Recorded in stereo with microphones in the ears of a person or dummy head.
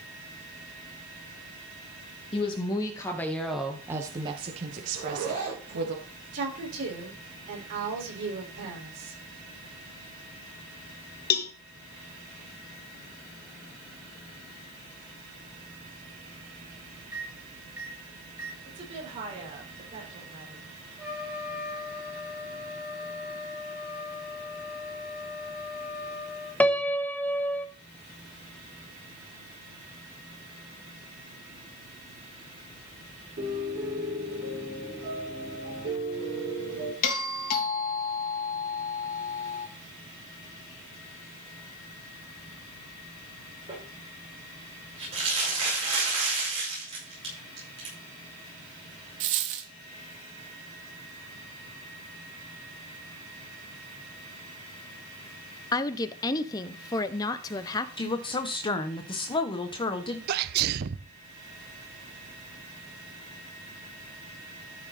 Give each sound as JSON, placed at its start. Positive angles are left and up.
{"t": 2.3, "sound": "a woman speaking", "side_deg": 30, "distance_m": 2.5}
{"t": 5.0, "sound": "a zipper", "side_deg": -55, "distance_m": 6.5}
{"t": 6.3, "sound": "a woman speaking", "side_deg": -50, "distance_m": 5.0}
{"t": 11.3, "sound": "a cowbell", "side_deg": 50, "distance_m": 0.7}
{"t": 17.1, "sound": "a microwave", "side_deg": -15, "distance_m": 5.0}
{"t": 18.6, "sound": "a woman speaking", "side_deg": -35, "distance_m": 4.5}
{"t": 21.0, "sound": "a trumpet", "side_deg": -15, "distance_m": 6.5}
{"t": 26.6, "sound": "a piano", "side_deg": 10, "distance_m": 1.1}
{"t": 33.4, "sound": "a piano", "side_deg": -45, "distance_m": 7.0}
{"t": 37.0, "sound": "a doorbell", "side_deg": 45, "distance_m": 3.0}
{"t": 43.7, "sound": "crumpling", "side_deg": -35, "distance_m": 5.5}
{"t": 49.2, "sound": "a dropped coin", "side_deg": -40, "distance_m": 1.2}
{"t": 55.7, "sound": "a woman speaking", "side_deg": 15, "distance_m": 0.8}
{"t": 58.0, "sound": "a woman speaking", "side_deg": 25, "distance_m": 1.2}
{"t": 60.3, "sound": "a sneeze", "side_deg": -55, "distance_m": 0.8}